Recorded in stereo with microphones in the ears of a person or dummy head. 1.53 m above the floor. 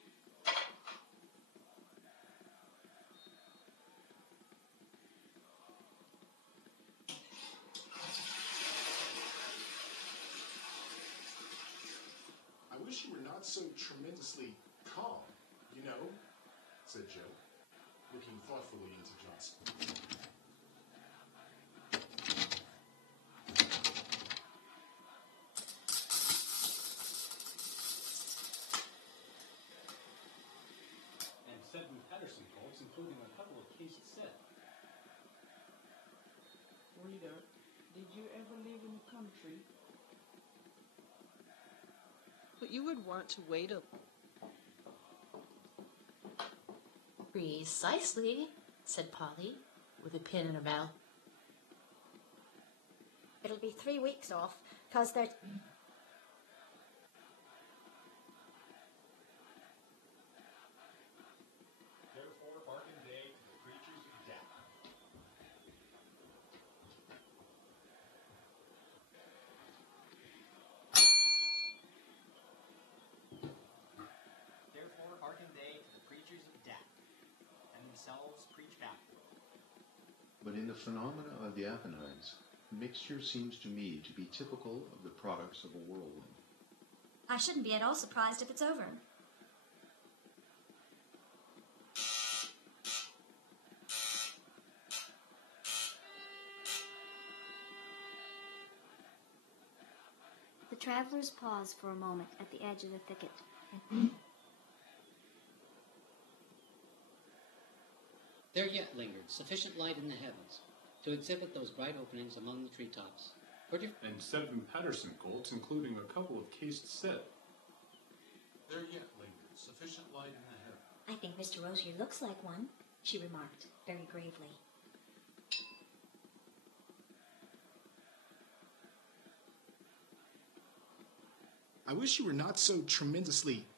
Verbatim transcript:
I wish you were not so tremendously calm, you know, said Joe, looking thoughtfully into Johnson. And seven Patterson calls, including a couple of cases set. Reader, did you ever live in the country? But you would want to wait a... Precisely, said Polly, with a pin in her mouth. It'll be three weeks off, because they're... Therefore, bargain day to the creatures of death. Therefore, bargain day to the preachers of death, and themselves preach back. But in the phenomena of the Apennines, mixture seems to me to be typical of the products of a whirlwind. I shouldn't be at all surprised if it's over. The travelers paused for a moment at the edge of the thicket. There yet lingered sufficient light in the heavens to exhibit those bright openings among the treetops. And seven Patterson colts, including a couple of cased set. There yet lingered sufficient light in the heavens. I think Mister Rosier looks like one, she remarked, very gravely. I wish you were not so tremendously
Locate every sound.
0.5 s dishes clattering: 65° left (ahead or behind), 6.5 m
7.1 s a toilet flushing: 50° left (ahead or behind), 4 m
12.7 s a man speaking: 80° left, 4 m
19.6 s a rattle: 65° left (ahead or behind), 0.7 m
25.6 s frying: 80° left, 4.5 m
31.4 s a man speaking: 55° left (ahead or behind), 3.5 m
37.0 s a woman speaking: 5° right (ahead or behind), 1.8 m
42.6 s a woman speaking: 75° left (ahead or behind), 0.5 m
43.9 s running footsteps: 45° left (ahead or behind), 2.5 m; by 47.2 s 55° left (ahead or behind), 3 m
47.3 s a woman speaking: 70° left (ahead or behind), 1.1 m
53.4 s a woman speaking: 50° left (ahead or behind), 0.7 m
55.4 s a whoosh: 35° right (ahead or behind), 0.5 m
62.1 s a man speaking: 85° left, 4.5 m
64.6 s running footsteps: 55° left (ahead or behind), 3 m; by 70.4 s 75° left (ahead or behind), 6 m
70.9 s a bell: 70° left (ahead or behind), 3.5 m
73.3 s footsteps: 55° left (ahead or behind), 2.5 m
74.7 s a man speaking: 65° left (ahead or behind), 1.9 m
80.4 s a man speaking: centre (ahead or behind), 1.8 m
87.3 s a woman speaking: 65° right (ahead or behind), 0.7 m
92.0 s a doorbell: 70° left (ahead or behind), 3 m
96.0 s a violin: 5° right (ahead or behind), 3.5 m
100.7 s a woman speaking: 55° left (ahead or behind), 0.8 m
103.9 s a whoosh: 75° left (ahead or behind), 4 m
108.5 s a man speaking: 40° right (ahead or behind), 1.1 m
114.0 s a man speaking: 60° right (ahead or behind), 0.9 m
118.7 s a man speaking: 80° left, 2 m
121.1 s a woman speaking: 40° left (ahead or behind), 2 m
125.5 s a bell: 70° left (ahead or behind), 6 m
131.9 s a man speaking: 65° right (ahead or behind), 0.7 m